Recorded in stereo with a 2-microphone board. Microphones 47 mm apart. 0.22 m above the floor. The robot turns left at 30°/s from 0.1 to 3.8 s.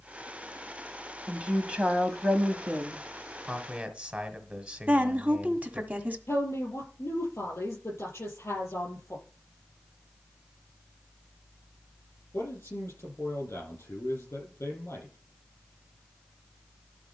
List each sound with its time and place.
1.3 s a woman speaking: 25° right (ahead or behind), 1.1 m
3.4 s a man speaking: 20° right (ahead or behind), 1.6 m; by 5.9 s 25° right (ahead or behind), 1.6 m
4.9 s a woman speaking: 35° right (ahead or behind), 1.5 m
6.3 s a woman speaking: 65° left (ahead or behind), 7 m
12.3 s a man speaking: 60° left (ahead or behind), 7 m